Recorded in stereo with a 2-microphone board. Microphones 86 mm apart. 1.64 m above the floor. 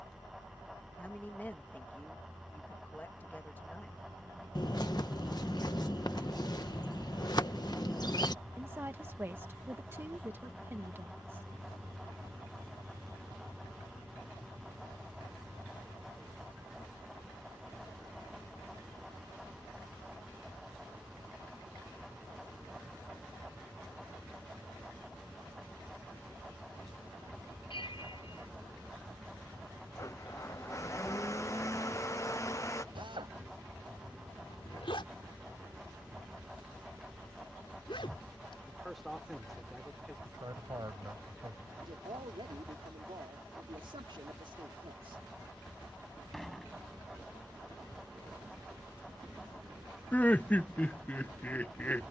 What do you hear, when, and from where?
1.0 s a woman speaking: 20° left (ahead or behind)
4.5 s a bird: 50° left (ahead or behind)
8.6 s a woman speaking: 25° right (ahead or behind)
27.7 s a bell: 80° left
30.0 s a blender: 35° left (ahead or behind)
33.0 s a drill: 75° right (ahead or behind)
34.5 s a zipper: 75° left (ahead or behind)
38.7 s a man speaking: centre (ahead or behind)
40.2 s a man speaking: 45° right (ahead or behind)
41.8 s a man speaking: 85° right
46.3 s dishes clattering: 5° left (ahead or behind)
50.1 s laughter: 20° left (ahead or behind)